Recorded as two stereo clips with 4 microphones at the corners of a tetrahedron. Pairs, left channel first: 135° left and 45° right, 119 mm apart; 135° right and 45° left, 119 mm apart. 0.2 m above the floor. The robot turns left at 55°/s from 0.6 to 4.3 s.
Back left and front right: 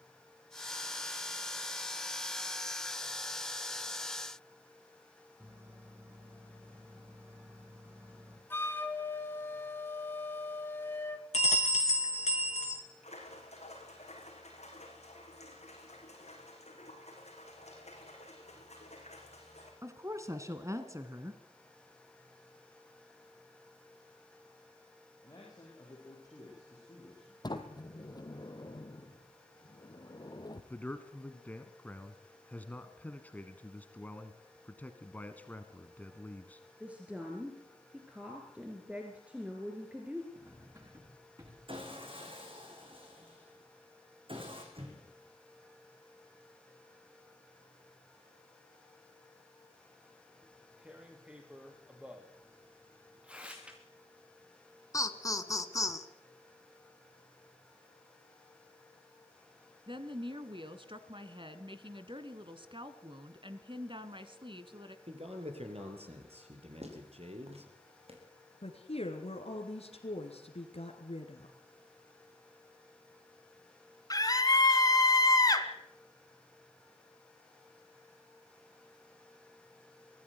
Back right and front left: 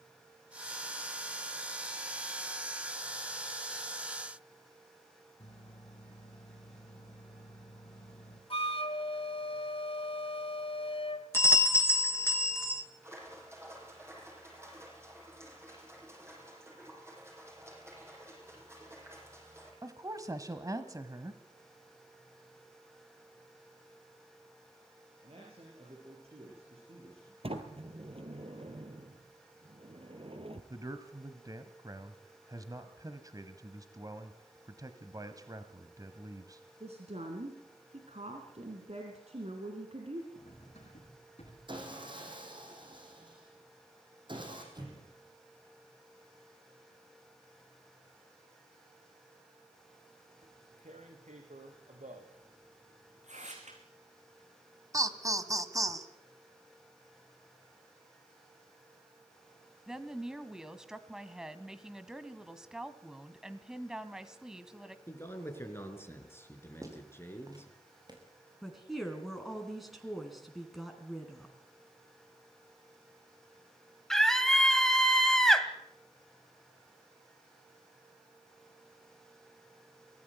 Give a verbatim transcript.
Of course I shall answer her. An accent a little too distinguished. The dirt from the damp ground has not penetrated to this dwelling, protected by its wrapper of dead leaves. This done, he coughed and begged to know what he could do. Carrying paper above. Then the near wheel struck my head, making a dirty little scalp wound, and pinned down my sleeve so that it... Be gone with your nonsense, you demented jades. But here were all these toys to be got rid of.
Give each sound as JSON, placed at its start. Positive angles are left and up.
{"t": 5.4, "sound": "a microwave", "azimuth_deg": -115, "distance_m": 7.0}
{"t": 8.5, "sound": "a flute", "azimuth_deg": -160, "distance_m": 1.6}
{"t": 11.3, "sound": "a bell", "azimuth_deg": 155, "distance_m": 2.0}
{"t": 13.0, "sound": "a splash", "azimuth_deg": 115, "distance_m": 6.5}
{"t": 19.8, "sound": "a woman speaking", "azimuth_deg": 0, "distance_m": 1.3}
{"t": 25.2, "sound": "a man speaking", "azimuth_deg": 80, "distance_m": 6.0}
{"t": 27.4, "sound": "a sliding door", "azimuth_deg": 80, "distance_m": 2.0}
{"t": 30.7, "sound": "a man speaking", "azimuth_deg": 70, "distance_m": 1.3}
{"t": 36.8, "sound": "a woman speaking", "azimuth_deg": 35, "distance_m": 2.5}
{"t": 40.4, "sound": "cutlery clinking", "azimuth_deg": -105, "distance_m": 7.5}
{"t": 41.7, "sound": "sawing", "azimuth_deg": -5, "distance_m": 5.0}
{"t": 44.8, "sound": "an explosion", "azimuth_deg": -5, "distance_m": 7.5}
{"t": 50.4, "sound": "tearing paper", "azimuth_deg": 35, "distance_m": 4.0}
{"t": 54.9, "sound": "laughter", "azimuth_deg": 90, "distance_m": 1.5}
{"t": 59.9, "sound": "a woman speaking", "azimuth_deg": -40, "distance_m": 1.4}
{"t": 65.1, "sound": "a man speaking", "azimuth_deg": -65, "distance_m": 4.0}
{"t": 66.8, "sound": "footsteps", "azimuth_deg": -20, "distance_m": 6.0}
{"t": 68.6, "sound": "a woman speaking", "azimuth_deg": 135, "distance_m": 2.5}
{"t": 74.1, "sound": "a scream", "azimuth_deg": 140, "distance_m": 1.9}